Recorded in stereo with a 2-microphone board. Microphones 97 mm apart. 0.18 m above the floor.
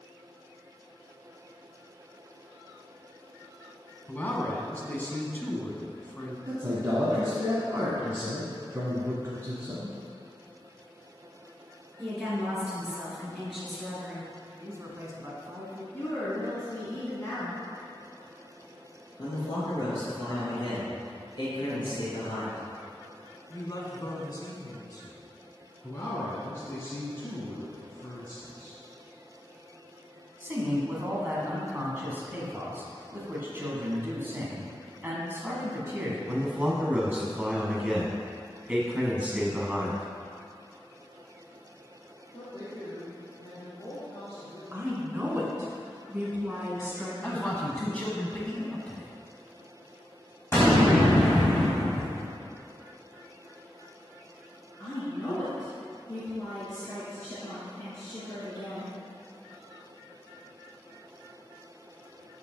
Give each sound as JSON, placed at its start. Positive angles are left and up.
{"t": 4.1, "sound": "a man speaking", "side_deg": 20, "distance_m": 1.2}
{"t": 6.5, "sound": "a man speaking", "side_deg": -25, "distance_m": 1.5}
{"t": 12.0, "sound": "a woman speaking", "side_deg": -5, "distance_m": 3.0}
{"t": 14.6, "sound": "a man speaking", "side_deg": -25, "distance_m": 1.4}
{"t": 15.9, "sound": "a woman speaking", "side_deg": 25, "distance_m": 1.6}
{"t": 19.2, "sound": "a man speaking", "side_deg": 45, "distance_m": 3.0}
{"t": 23.5, "sound": "a woman speaking", "side_deg": 40, "distance_m": 1.3}
{"t": 25.8, "sound": "a man speaking", "side_deg": 25, "distance_m": 1.4}
{"t": 30.4, "sound": "a man speaking", "side_deg": -20, "distance_m": 1.6}
{"t": 36.3, "sound": "a man speaking", "side_deg": -15, "distance_m": 1.1}
{"t": 42.3, "sound": "a man speaking", "side_deg": 55, "distance_m": 3.0}
{"t": 44.7, "sound": "a woman speaking", "side_deg": -20, "distance_m": 2.0}
{"t": 47.2, "sound": "a man speaking", "side_deg": 15, "distance_m": 1.0}
{"t": 50.5, "sound": "an explosion", "side_deg": 25, "distance_m": 3.0}
{"t": 54.8, "sound": "a woman speaking", "side_deg": 35, "distance_m": 2.5}